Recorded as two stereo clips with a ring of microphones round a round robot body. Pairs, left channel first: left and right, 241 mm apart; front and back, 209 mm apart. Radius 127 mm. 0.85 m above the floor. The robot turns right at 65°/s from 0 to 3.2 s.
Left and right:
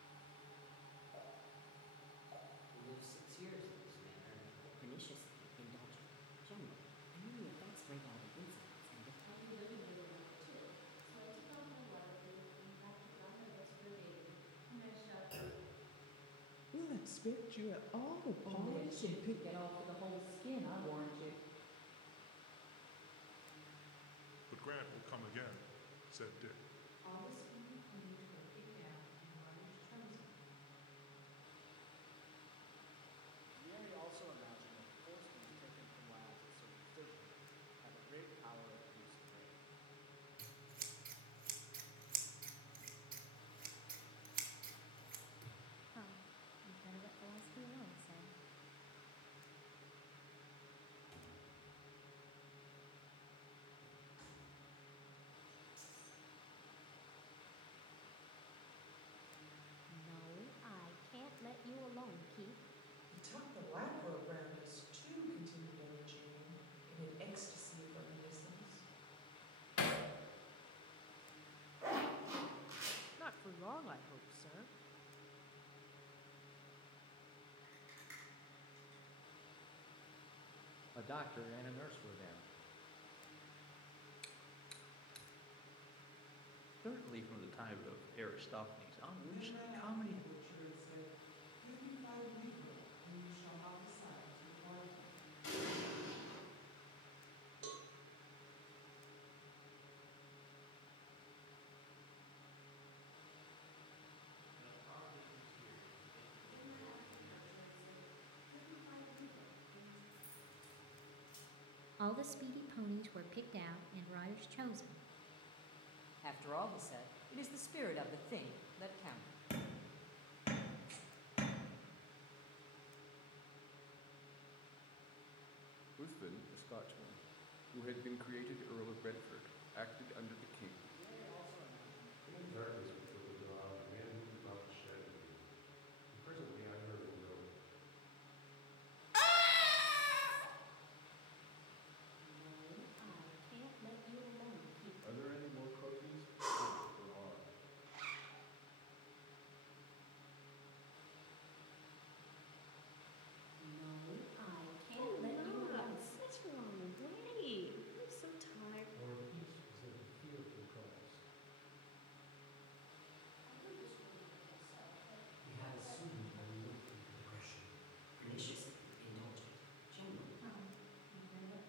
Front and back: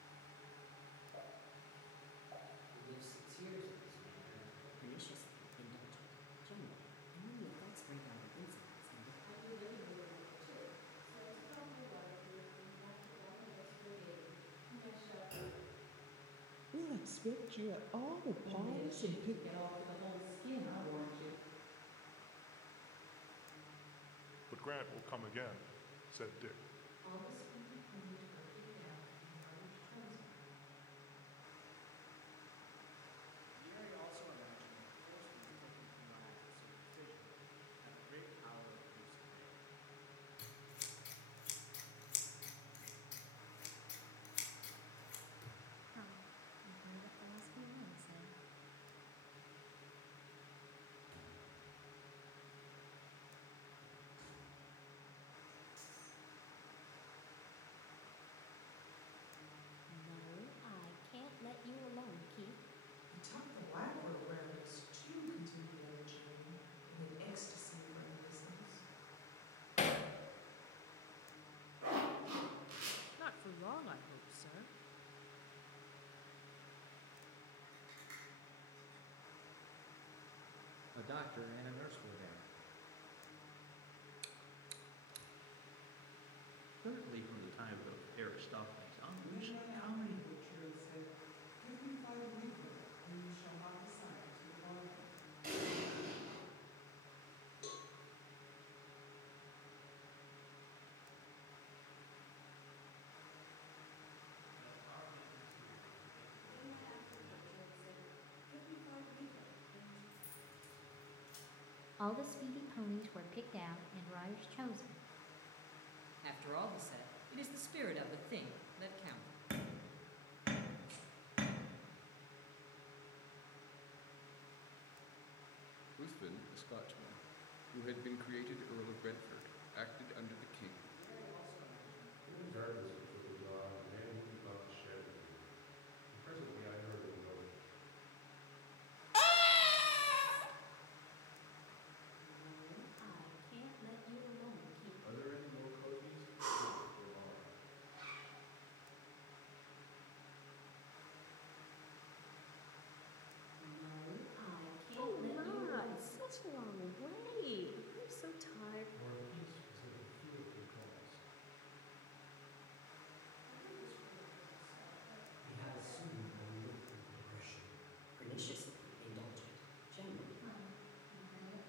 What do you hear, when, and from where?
1.1 s a pop: 30° left, 1.9 m; by 2.4 s 115° left, 1.9 m
2.7 s a man speaking: 155° left, 3.5 m; by 4.7 s 175° right, 3.5 m
4.8 s a woman speaking: 5° left, 1.0 m
9.2 s a woman speaking: 135° right, 2.5 m
15.3 s a clunk: 160° left, 5.5 m
16.7 s a woman speaking: 130° left, 0.6 m
18.4 s a woman speaking: 160° right, 1.3 m
24.5 s a man speaking: 80° left, 0.8 m
27.0 s a woman speaking: 145° left, 2.5 m
33.5 s a man speaking: 160° right, 1.2 m
40.4 s scissors: 35° right, 1.5 m
45.9 s a woman speaking: 175° left, 0.8 m
51.1 s a cupboard door: straight behind, 1.6 m
54.2 s keys jangling: 175° right, 5 m
59.9 s a woman speaking: 10° left, 0.7 m
63.1 s a woman speaking: 5° right, 3.5 m
69.8 s hammering: 55° left, 1.2 m
71.8 s a zipper: 170° right, 3.5 m
73.2 s a woman speaking: 5° left, 0.5 m
77.6 s a rattle: 170° right, 4.5 m
81.0 s a man speaking: 175° left, 0.7 m
84.2 s chewing: 175° left, 0.6 m
86.8 s a man speaking: straight behind, 1.0 m
89.2 s a woman speaking: 40° left, 4.5 m
95.4 s an explosion: 135° left, 3.5 m
97.6 s a cowbell: 50° right, 1.6 m
104.6 s a man speaking: 155° right, 5 m
106.4 s a woman speaking: 55° left, 3.5 m
110.1 s keys jangling: 20° left, 4 m
112.0 s a woman speaking: 95° right, 0.8 m
116.2 s a man speaking: 165° left, 0.9 m
119.5 s hammering: 155° left, 1.7 m
120.9 s tearing paper: 145° right, 1.3 m
126.0 s a man speaking: 10° left, 0.9 m
130.8 s a man speaking: 10° left, 1.5 m
132.3 s a man speaking: 160° left, 3 m
139.1 s a scream: 55° left, 0.8 m
142.2 s a woman speaking: 25° right, 1.8 m
145.0 s a man speaking: straight ahead, 2.0 m
146.4 s breathing: straight behind, 1.1 m
147.9 s a zipper: 105° right, 0.8 m
153.6 s a woman speaking: 145° right, 2 m
155.0 s a woman speaking: 60° left, 1.0 m
158.9 s a man speaking: 15° right, 3.5 m
163.4 s a woman speaking: 165° left, 5.5 m
165.4 s a man speaking: 150° left, 4.5 m
168.2 s a woman speaking: 75° left, 3 m
170.4 s a woman speaking: 175° right, 5.5 m